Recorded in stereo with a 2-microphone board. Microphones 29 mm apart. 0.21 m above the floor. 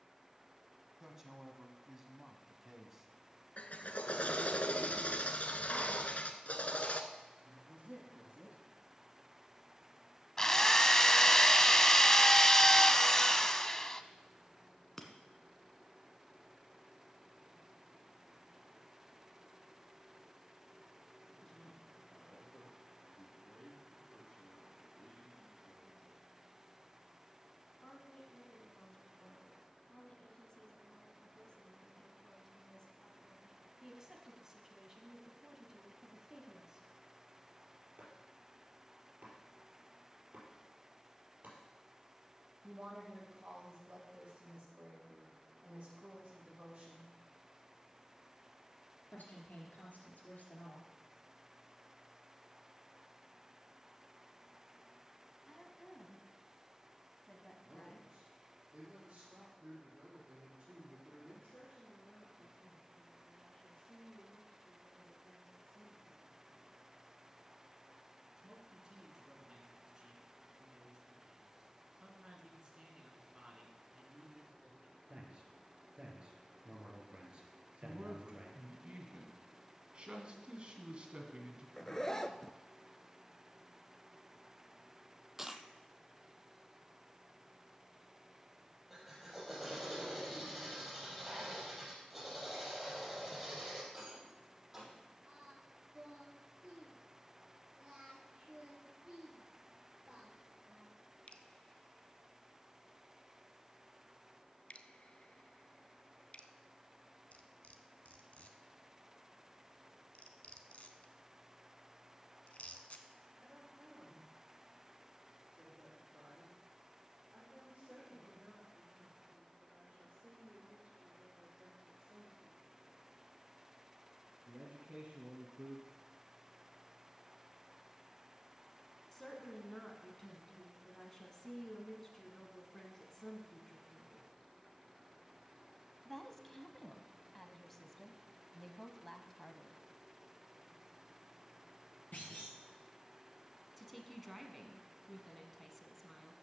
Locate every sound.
1.0 s a man speaking: 15° right (ahead or behind), 1.3 m
3.6 s a drill: 60° left (ahead or behind), 1.1 m
7.4 s a man speaking: 55° right (ahead or behind), 2.5 m
10.4 s a drill: 15° left (ahead or behind), 0.6 m
15.0 s breaking glass: 15° left (ahead or behind), 1.4 m
21.3 s a man speaking: 30° left (ahead or behind), 5.5 m
27.8 s a woman speaking: 25° left (ahead or behind), 2 m
33.8 s a woman speaking: 20° right (ahead or behind), 1.3 m
38.0 s chopping: 65° right (ahead or behind), 5 m
42.6 s a woman speaking: 45° right (ahead or behind), 7 m
49.1 s a woman speaking: 70° left (ahead or behind), 3 m
55.5 s a woman speaking: 10° left (ahead or behind), 1.4 m
57.6 s a man speaking: 55° right (ahead or behind), 7 m
61.4 s a woman speaking: 45° left (ahead or behind), 4.5 m
68.4 s a man speaking: 30° right (ahead or behind), 3 m
75.1 s a man speaking: 35° right (ahead or behind), 3.5 m
77.8 s a woman speaking: 35° right (ahead or behind), 2 m
81.8 s a zipper: 20° left (ahead or behind), 0.7 m
85.4 s a dropped coin: 15° right (ahead or behind), 0.7 m
88.9 s a drill: 10° right (ahead or behind), 5 m
93.9 s a rattle: 20° right (ahead or behind), 5 m
95.3 s singing: 30° right (ahead or behind), 4.5 m
101.3 s dripping: 50° left (ahead or behind), 0.7 m
107.3 s cutlery clinking: 55° left (ahead or behind), 1.1 m
113.3 s a woman speaking: 50° right (ahead or behind), 7.5 m
117.8 s a woman speaking: 50° right (ahead or behind), 6.5 m
124.5 s a man speaking: 40° right (ahead or behind), 1.7 m
129.1 s a woman speaking: 15° left (ahead or behind), 2 m
136.1 s a woman speaking: 5° left (ahead or behind), 1.0 m
142.1 s a clunk: 60° left (ahead or behind), 3.5 m
143.8 s a woman speaking: centre (ahead or behind), 1.5 m